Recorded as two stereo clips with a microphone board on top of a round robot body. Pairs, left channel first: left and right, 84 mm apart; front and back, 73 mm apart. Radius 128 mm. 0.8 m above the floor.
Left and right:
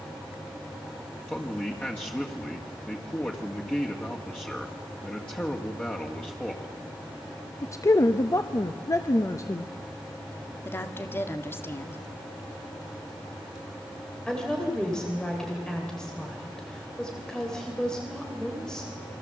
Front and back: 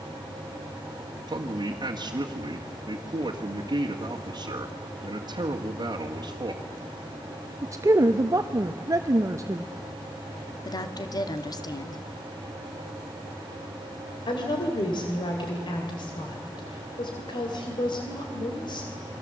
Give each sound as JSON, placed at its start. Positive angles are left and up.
{"t": 1.3, "sound": "a man speaking", "azimuth_deg": 160, "distance_m": 1.9}
{"t": 7.6, "sound": "a man speaking", "azimuth_deg": 140, "distance_m": 1.1}
{"t": 10.7, "sound": "a woman speaking", "azimuth_deg": 25, "distance_m": 1.8}
{"t": 14.3, "sound": "a woman speaking", "azimuth_deg": 10, "distance_m": 3.0}